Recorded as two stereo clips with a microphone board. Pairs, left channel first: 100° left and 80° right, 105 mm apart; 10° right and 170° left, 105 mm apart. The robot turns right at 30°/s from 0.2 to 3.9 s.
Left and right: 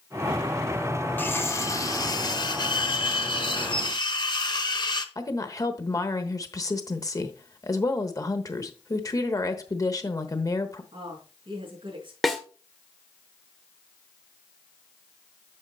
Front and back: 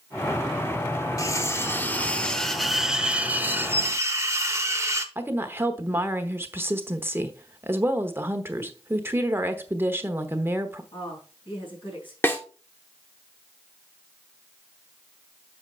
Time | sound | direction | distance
1.2 | cutlery clinking | 35° left | 0.9 m
5.2 | a woman speaking | 115° left | 1.0 m
10.9 | a woman speaking | 45° right | 4.5 m
12.2 | a snare drum | 10° left | 1.4 m